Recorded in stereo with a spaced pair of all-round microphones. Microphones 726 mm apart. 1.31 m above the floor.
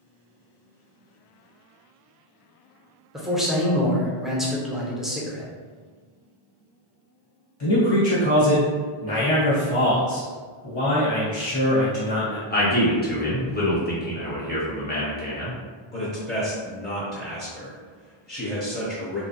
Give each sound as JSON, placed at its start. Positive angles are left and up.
{"t": 3.1, "sound": "a man speaking", "side_deg": 0, "distance_m": 0.5}
{"t": 7.6, "sound": "a man speaking", "side_deg": 55, "distance_m": 1.1}
{"t": 12.5, "sound": "a man speaking", "side_deg": 15, "distance_m": 0.9}
{"t": 15.9, "sound": "a man speaking", "side_deg": 15, "distance_m": 0.6}